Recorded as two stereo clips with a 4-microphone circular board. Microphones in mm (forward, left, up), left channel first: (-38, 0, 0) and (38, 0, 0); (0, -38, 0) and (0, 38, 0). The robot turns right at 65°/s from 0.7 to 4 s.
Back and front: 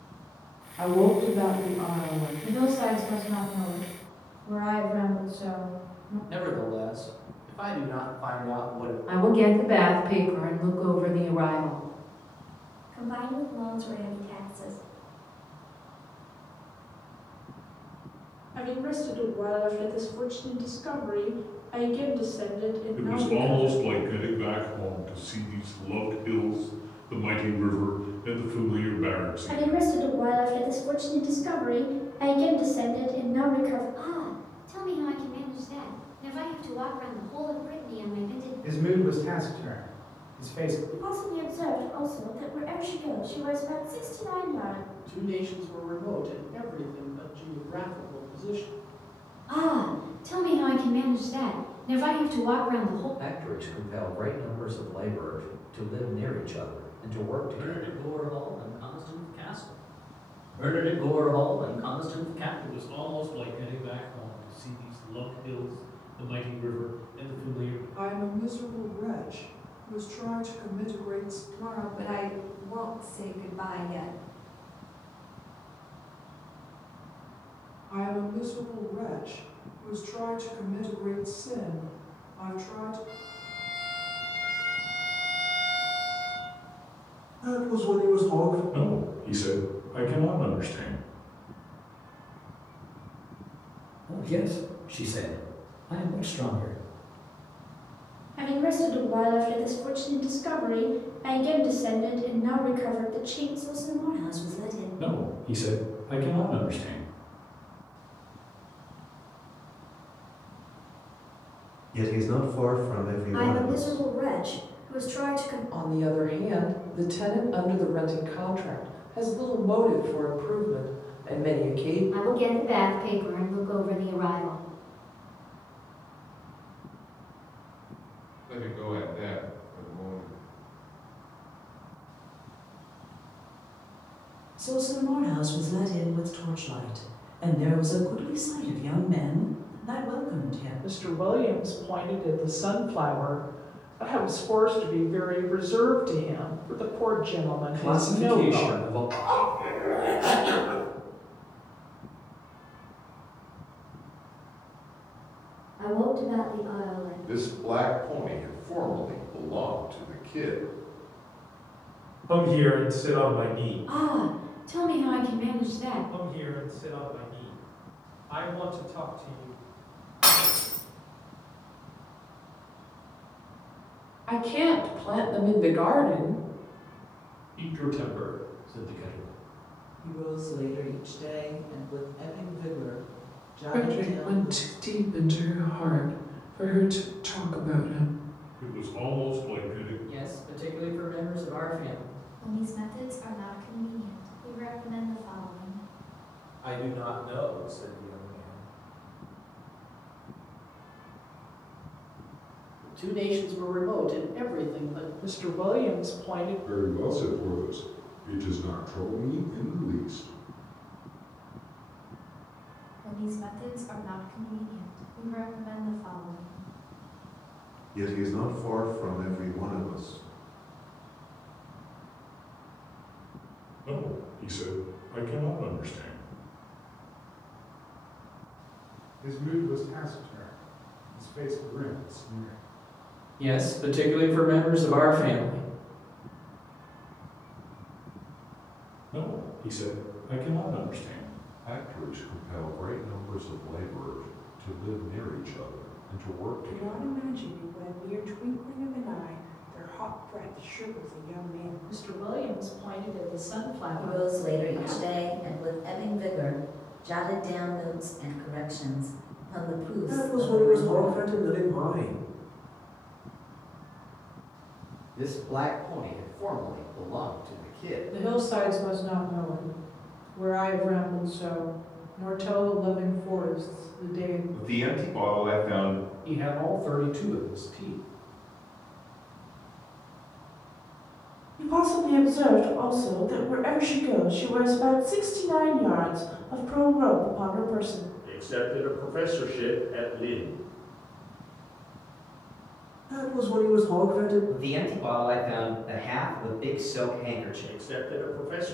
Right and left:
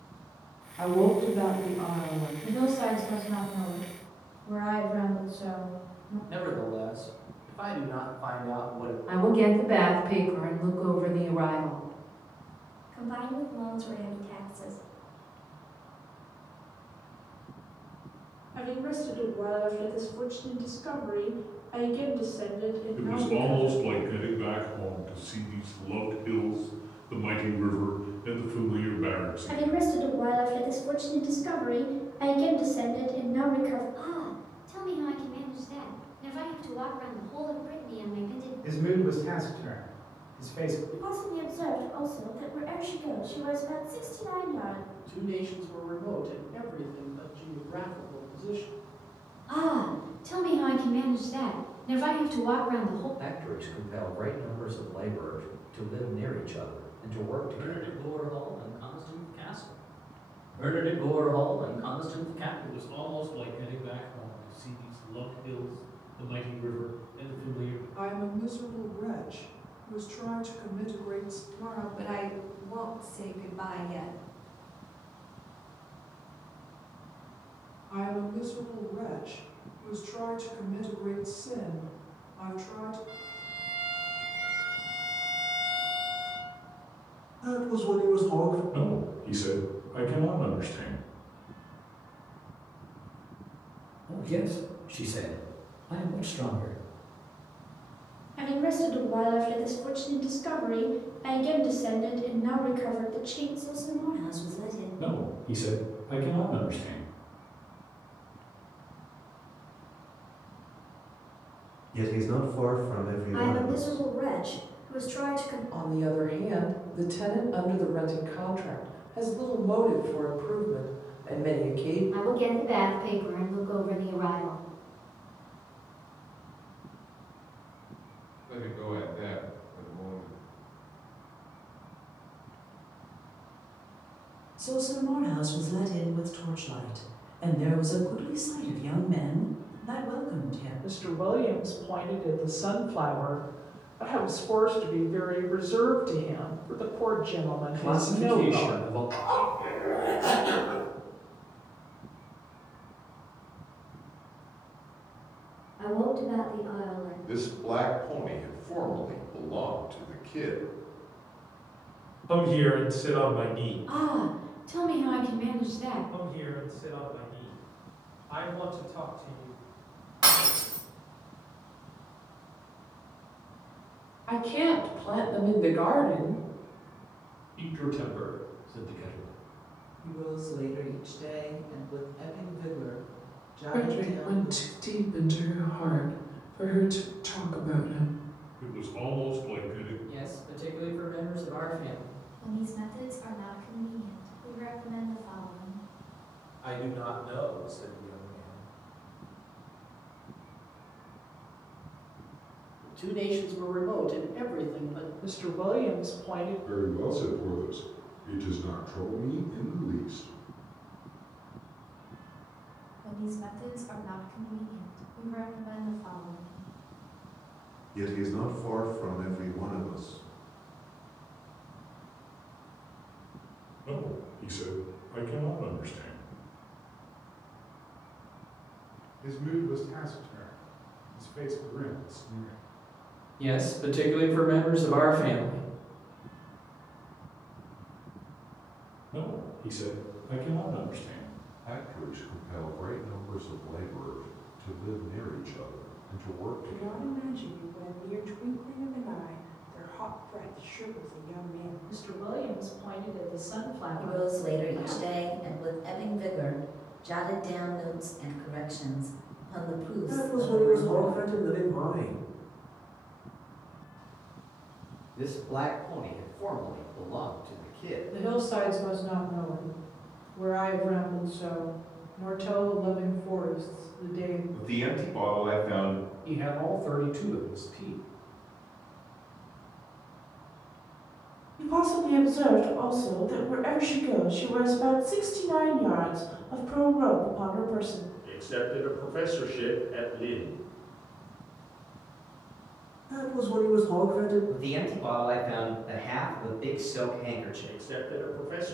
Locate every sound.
0.8 s a woman speaking: 60° right, 1.2 m; by 2.3 s 40° left, 1.2 m
2.4 s a woman speaking: 80° right, 1.4 m; by 6.2 s 25° left, 1.4 m
6.3 s a man speaking: 90° left, 0.8 m
9.1 s a woman speaking: 125° left, 1.0 m
12.9 s a woman speaking: 20° left, 0.8 m
18.6 s a woman speaking: 105° left, 1.8 m
23.0 s a man speaking: 70° left, 0.9 m
29.5 s a woman speaking: 45° left, 1.0 m
34.0 s a woman speaking: 155° left, 1.0 m
38.6 s a man speaking: 60° left, 1.2 m
40.9 s a woman speaking: 50° left, 1.8 m
44.9 s a man speaking: 125° right, 0.9 m
49.5 s a woman speaking: 15° right, 1.7 m
53.2 s a man speaking: 130° left, 1.5 m
57.5 s a man speaking: 55° left, 1.9 m
60.5 s a man speaking: 55° left, 1.6 m
62.6 s a man speaking: 105° right, 1.5 m
68.0 s a woman speaking: 15° left, 1.0 m
71.5 s a woman speaking: 170° right, 0.8 m
77.9 s a woman speaking: 165° left, 1.1 m
83.1 s a violin: 110° left, 1.3 m
87.4 s a man speaking: 10° left, 0.8 m
88.7 s a man speaking: 115° left, 1.1 m
94.1 s a man speaking: 130° left, 0.9 m
98.4 s a woman speaking: 20° right, 0.9 m
103.5 s a woman speaking: 60° left, 1.1 m
105.0 s a man speaking: 90° right, 1.2 m
111.9 s a man speaking: 65° left, 1.8 m
113.3 s a woman speaking: 30° right, 0.9 m
115.7 s a woman speaking: 70° left, 0.8 m
122.1 s a woman speaking: 115° left, 1.5 m
128.5 s a man speaking: 85° left, 1.1 m
134.6 s a woman speaking: 60° left, 1.2 m
140.8 s a woman speaking: 65° left, 1.6 m
147.7 s a man speaking: 145° left, 1.4 m
149.1 s a zipper: 75° right, 0.8 m
155.8 s a woman speaking: 20° right, 0.9 m
157.3 s a man speaking: 25° right, 0.7 m
162.3 s a woman speaking: 5° right, 0.9 m
163.9 s a woman speaking: 35° left, 0.8 m
166.1 s a woman speaking: 55° left, 1.8 m
170.2 s breaking glass: 75° left, 1.1 m
174.3 s a woman speaking: 85° right, 1.4 m
177.6 s a man speaking: 45° left, 1.1 m
180.0 s a woman speaking: 155° left, 1.1 m
183.7 s a woman speaking: 80° right, 1.0 m
188.6 s a man speaking: 35° left, 1.1 m
190.1 s a man speaking: 60° left, 1.9 m
192.4 s a woman speaking: 90° left, 1.5 m
196.6 s a man speaking: 5° right, 1.0 m
202.8 s a man speaking: 45° right, 0.7 m
205.2 s a woman speaking: 150° left, 1.0 m
206.7 s a man speaking: 25° right, 1.8 m
213.0 s a woman speaking: 70° left, 1.1 m
217.9 s a man speaking: 15° left, 0.7 m
223.8 s a man speaking: 115° right, 0.7 m
229.2 s a man speaking: straight ahead, 1.0 m
233.4 s a man speaking: 45° right, 0.7 m
239.1 s a man speaking: 100° left, 1.7 m
241.6 s a man speaking: 55° left, 1.9 m
246.6 s a woman speaking: 70° left, 1.9 m
251.9 s a woman speaking: 80° left, 1.8 m
254.0 s a woman speaking: 10° left, 1.2 m
260.1 s a man speaking: 90° right, 1.3 m
265.2 s a man speaking: 40° right, 1.6 m
268.1 s a woman speaking: 90° right, 0.8 m
274.5 s a man speaking: 135° right, 1.1 m
276.2 s a man speaking: 60° left, 1.3 m
281.6 s a woman speaking: 25° left, 1.0 m
288.2 s a man speaking: 5° left, 1.3 m
293.1 s a man speaking: 115° left, 1.8 m
294.5 s a man speaking: 50° left, 1.2 m
297.6 s a man speaking: 75° left, 1.9 m